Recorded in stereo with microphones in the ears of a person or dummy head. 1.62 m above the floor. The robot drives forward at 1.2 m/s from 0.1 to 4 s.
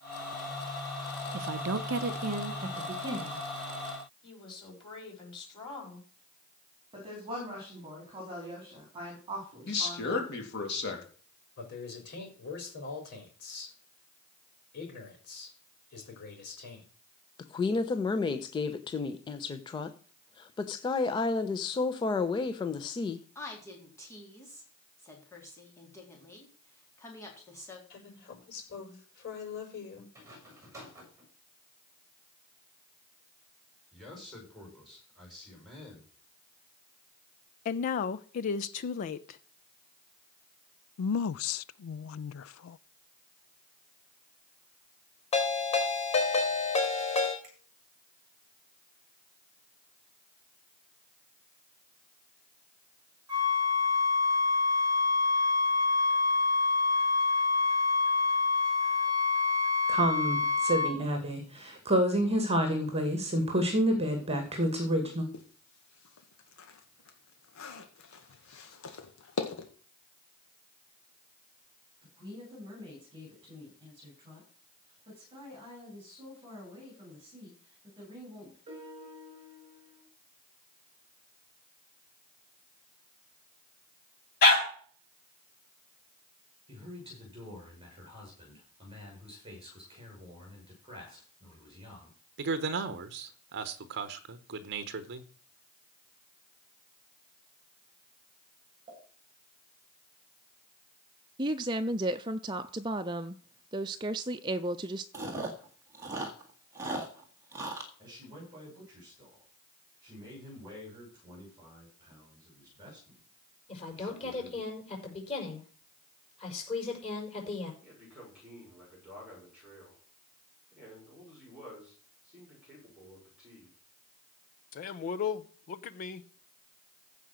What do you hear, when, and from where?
1.3 s a woman speaking: 55° right (ahead or behind), 1.0 m; by 3.5 s 20° right (ahead or behind), 2.5 m
4.2 s a woman speaking: 30° left (ahead or behind), 5.5 m
6.9 s a woman speaking: 30° right (ahead or behind), 4.5 m
9.7 s a man speaking: 65° left (ahead or behind), 3.5 m
11.6 s a man speaking: 55° left (ahead or behind), 4 m
17.4 s a woman speaking: 30° left (ahead or behind), 0.7 m
23.4 s a woman speaking: 15° left (ahead or behind), 4 m
27.9 s a woman speaking: 60° left (ahead or behind), 6.5 m
30.1 s a rattle: 20° right (ahead or behind), 6.5 m
33.9 s a man speaking: centre (ahead or behind), 7.5 m
37.6 s a woman speaking: 40° left (ahead or behind), 0.8 m
41.0 s a woman speaking: 85° left, 0.6 m
45.3 s a ringtone: 35° left (ahead or behind), 4 m
47.4 s a finger snap: 20° right (ahead or behind), 9 m
53.3 s a flute: 25° right (ahead or behind), 5.5 m
59.9 s a woman speaking: 35° right (ahead or behind), 2 m
65.3 s a zipper: 75° left (ahead or behind), 1.9 m
72.0 s a woman speaking: 30° right (ahead or behind), 8 m
78.7 s a piano: 30° right (ahead or behind), 5.5 m
84.4 s a dog barking: 55° left (ahead or behind), 4.5 m
86.7 s a man speaking: 30° right (ahead or behind), 7.5 m
92.4 s a man speaking: 55° right (ahead or behind), 0.9 m
98.9 s a pop: 30° right (ahead or behind), 8 m
101.4 s a woman speaking: 25° right (ahead or behind), 0.6 m
105.1 s chewing: 15° right (ahead or behind), 1.6 m
108.0 s a man speaking: 25° right (ahead or behind), 7 m
113.7 s a woman speaking: 40° left (ahead or behind), 5.5 m
117.8 s a man speaking: 10° right (ahead or behind), 6.5 m
124.7 s a man speaking: 40° left (ahead or behind), 0.7 m